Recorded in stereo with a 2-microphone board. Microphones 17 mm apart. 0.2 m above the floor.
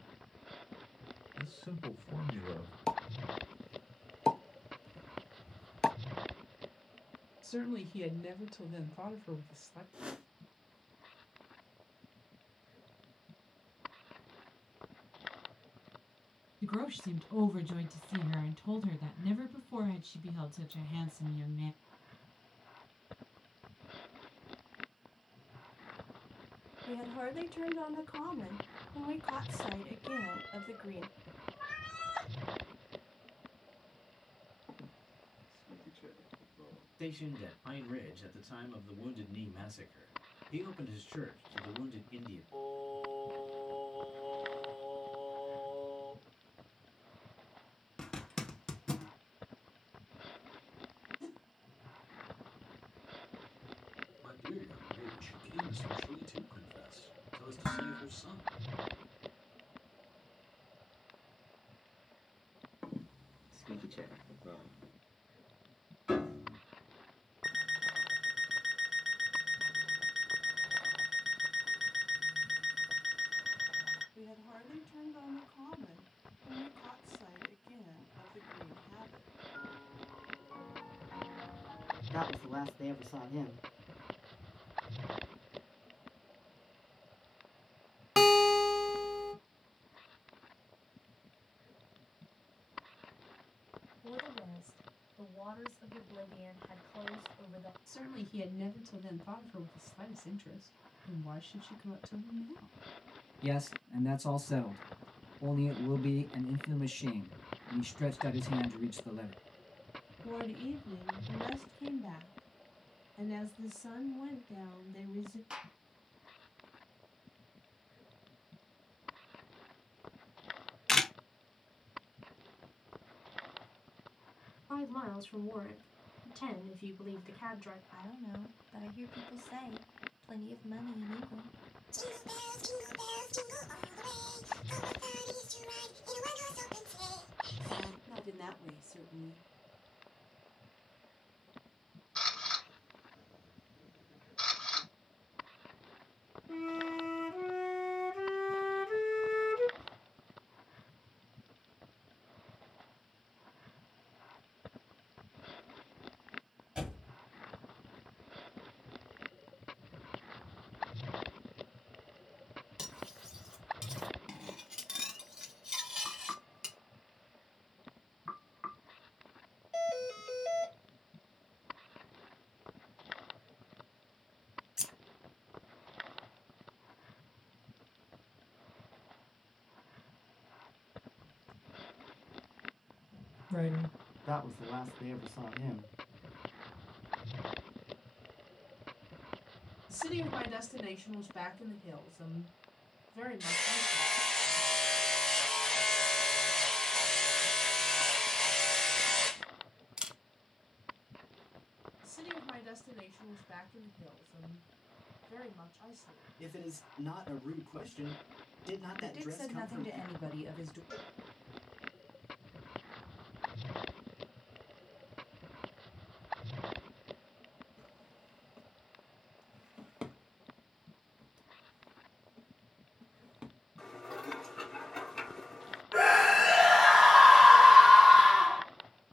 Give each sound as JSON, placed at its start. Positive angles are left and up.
{"t": 1.4, "sound": "a man speaking", "side_deg": -20, "distance_m": 1.0}
{"t": 2.9, "sound": "a pop", "side_deg": 35, "distance_m": 0.6}
{"t": 7.4, "sound": "a woman speaking", "side_deg": 20, "distance_m": 1.0}
{"t": 9.9, "sound": "a whoosh", "side_deg": -70, "distance_m": 0.9}
{"t": 16.6, "sound": "a woman speaking", "side_deg": -15, "distance_m": 1.8}
{"t": 20.7, "sound": "a ringtone", "side_deg": 15, "distance_m": 0.9}
{"t": 26.9, "sound": "a woman speaking", "side_deg": -15, "distance_m": 1.0}
{"t": 30.1, "sound": "a cat meowing", "side_deg": 65, "distance_m": 0.9}
{"t": 34.7, "sound": "a squeak", "side_deg": 35, "distance_m": 0.8}
{"t": 37.0, "sound": "a man speaking", "side_deg": -20, "distance_m": 1.5}
{"t": 42.5, "sound": "singing", "side_deg": 5, "distance_m": 1.5}
{"t": 48.0, "sound": "a zipper", "side_deg": 40, "distance_m": 0.9}
{"t": 51.2, "sound": "a whoosh", "side_deg": 15, "distance_m": 0.8}
{"t": 54.2, "sound": "a man speaking", "side_deg": 20, "distance_m": 1.7}
{"t": 57.6, "sound": "dishes clattering", "side_deg": 55, "distance_m": 1.7}
{"t": 62.8, "sound": "a squeak", "side_deg": -25, "distance_m": 0.6}
{"t": 66.1, "sound": "a piano", "side_deg": -30, "distance_m": 1.8}
{"t": 67.4, "sound": "an alarm clock", "side_deg": -10, "distance_m": 0.8}
{"t": 74.2, "sound": "a woman speaking", "side_deg": -5, "distance_m": 1.2}
{"t": 79.5, "sound": "a piano", "side_deg": 45, "distance_m": 1.1}
{"t": 82.1, "sound": "a woman speaking", "side_deg": 35, "distance_m": 1.7}
{"t": 88.2, "sound": "a guitar", "side_deg": -5, "distance_m": 0.7}
{"t": 94.0, "sound": "a woman speaking", "side_deg": 20, "distance_m": 1.3}
{"t": 97.9, "sound": "a woman speaking", "side_deg": 30, "distance_m": 1.5}
{"t": 103.4, "sound": "a man speaking", "side_deg": 5, "distance_m": 1.0}
{"t": 110.2, "sound": "a woman speaking", "side_deg": 10, "distance_m": 1.4}
{"t": 115.5, "sound": "a gunshot", "side_deg": -60, "distance_m": 0.8}
{"t": 120.9, "sound": "a camera shutter", "side_deg": 25, "distance_m": 0.5}
{"t": 124.7, "sound": "a woman speaking", "side_deg": 35, "distance_m": 1.9}
{"t": 127.9, "sound": "a woman speaking", "side_deg": 10, "distance_m": 1.0}
{"t": 131.9, "sound": "singing", "side_deg": 35, "distance_m": 0.8}
{"t": 138.1, "sound": "a woman speaking", "side_deg": -35, "distance_m": 1.2}
{"t": 142.2, "sound": "a camera shutter", "side_deg": 55, "distance_m": 1.1}
{"t": 146.5, "sound": "a flute", "side_deg": -20, "distance_m": 0.9}
{"t": 149.8, "sound": "whispering", "side_deg": 15, "distance_m": 1.4}
{"t": 156.8, "sound": "a door slam", "side_deg": -45, "distance_m": 1.4}
{"t": 162.8, "sound": "cutlery clinking", "side_deg": -35, "distance_m": 1.0}
{"t": 166.1, "sound": "knocking", "side_deg": 10, "distance_m": 0.7}
{"t": 169.7, "sound": "a doorbell", "side_deg": -20, "distance_m": 1.4}
{"t": 174.8, "sound": "scissors", "side_deg": -30, "distance_m": 0.5}
{"t": 181.2, "sound": "writing", "side_deg": -20, "distance_m": 1.8}
{"t": 184.3, "sound": "a woman speaking", "side_deg": -15, "distance_m": 1.2}
{"t": 189.9, "sound": "a woman speaking", "side_deg": 5, "distance_m": 1.5}
{"t": 193.4, "sound": "hammering", "side_deg": 30, "distance_m": 0.9}
{"t": 200.0, "sound": "a camera shutter", "side_deg": -55, "distance_m": 0.6}
{"t": 202.0, "sound": "a woman speaking", "side_deg": -10, "distance_m": 2.0}
{"t": 206.4, "sound": "a man speaking", "side_deg": 10, "distance_m": 1.2}
{"t": 209.0, "sound": "a woman speaking", "side_deg": -15, "distance_m": 1.1}
{"t": 210.9, "sound": "a cowbell", "side_deg": 35, "distance_m": 2.0}
{"t": 217.8, "sound": "a drawer", "side_deg": -50, "distance_m": 0.6}
{"t": 223.8, "sound": "dishes clattering", "side_deg": 20, "distance_m": 1.1}
{"t": 225.9, "sound": "a scream", "side_deg": -20, "distance_m": 1.3}